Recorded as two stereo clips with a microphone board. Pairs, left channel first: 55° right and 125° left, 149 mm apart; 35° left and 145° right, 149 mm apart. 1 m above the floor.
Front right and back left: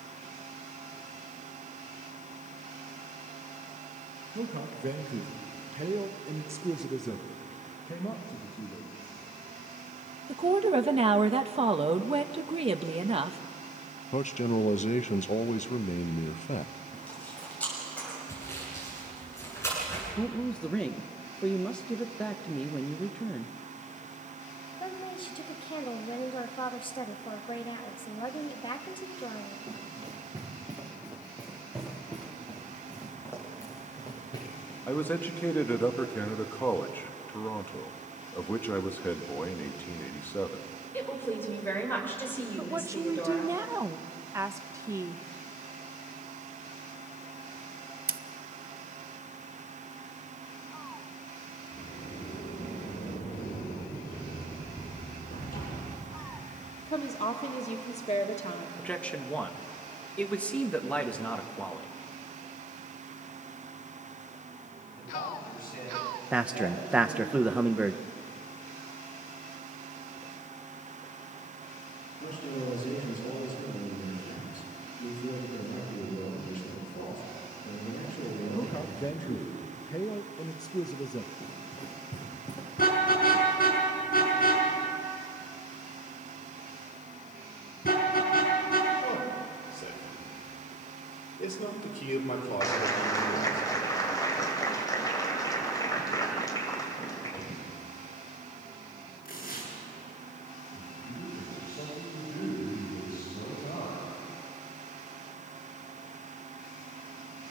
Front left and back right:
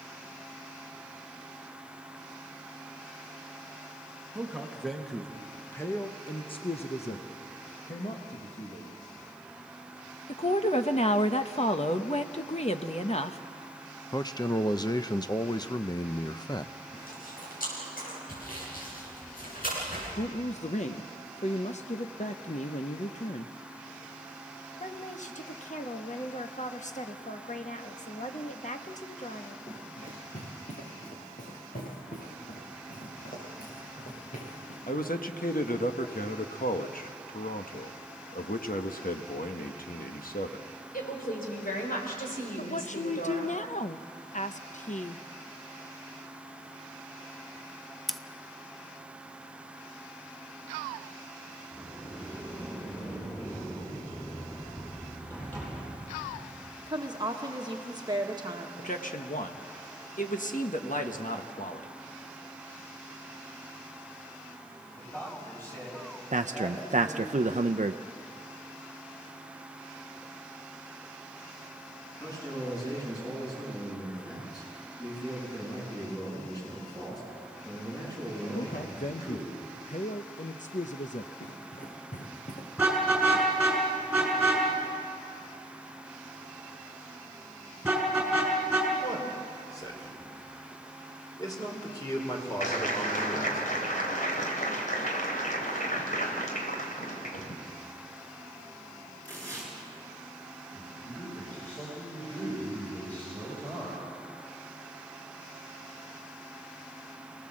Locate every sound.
4.3 s a man speaking: 130° left, 2 m; by 9.2 s 10° right, 2.5 m
10.3 s a woman speaking: 75° left, 0.8 m
14.1 s a man speaking: 25° right, 0.6 m
16.9 s chewing: 25° left, 7 m
18.3 s sawing: 15° left, 9.5 m
20.2 s a woman speaking: 25° left, 0.7 m
24.8 s a woman speaking: straight ahead, 1.3 m
29.7 s running footsteps: 70° left, 6 m; by 34.8 s 5° left, 7.5 m
34.9 s a man speaking: 20° left, 1.2 m
40.9 s a woman speaking: 20° left, 4.5 m
42.6 s a woman speaking: 55° left, 0.8 m
48.1 s scissors: 125° left, 0.5 m
51.7 s a sliding door: 45° right, 9 m
56.9 s a woman speaking: 90° right, 1.5 m
58.8 s a man speaking: 25° left, 1.5 m
65.0 s a man speaking: 40° right, 7.5 m
66.3 s a man speaking: 155° right, 0.6 m
72.2 s a man speaking: 30° right, 9.5 m
78.5 s a man speaking: 10° left, 0.7 m
81.4 s running footsteps: straight ahead, 5 m
82.8 s a car horn: 65° right, 5 m
89.0 s a man speaking: 30° right, 3.5 m
92.6 s a clap: 10° left, 3 m
99.2 s tearing paper: 45° right, 8.5 m
100.7 s a man speaking: 45° right, 5.5 m